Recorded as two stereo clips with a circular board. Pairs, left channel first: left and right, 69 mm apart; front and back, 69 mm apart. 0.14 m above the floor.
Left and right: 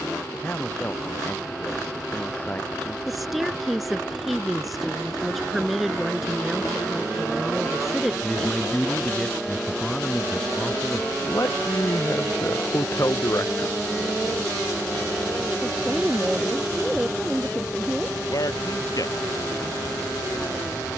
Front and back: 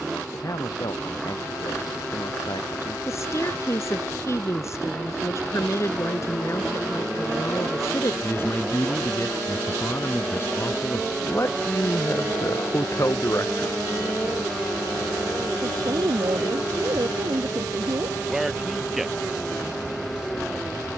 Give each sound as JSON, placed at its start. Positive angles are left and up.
{"t": 0.3, "sound": "a man speaking", "azimuth_deg": 20}
{"t": 3.1, "sound": "a woman speaking", "azimuth_deg": -5}
{"t": 8.2, "sound": "a man speaking", "azimuth_deg": 15}
{"t": 11.2, "sound": "a man speaking", "azimuth_deg": 45}
{"t": 15.6, "sound": "a woman speaking", "azimuth_deg": -165}
{"t": 18.3, "sound": "a man speaking", "azimuth_deg": 95}